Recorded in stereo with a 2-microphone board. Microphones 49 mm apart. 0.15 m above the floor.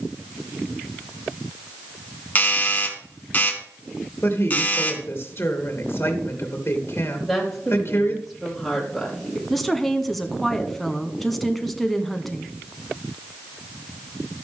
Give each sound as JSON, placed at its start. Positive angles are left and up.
{"t": 2.4, "sound": "a doorbell", "side_deg": 35, "distance_m": 1.8}
{"t": 4.2, "sound": "a woman speaking", "side_deg": 50, "distance_m": 2.5}
{"t": 7.2, "sound": "a woman speaking", "side_deg": 0, "distance_m": 5.0}
{"t": 9.5, "sound": "a woman speaking", "side_deg": 0, "distance_m": 1.1}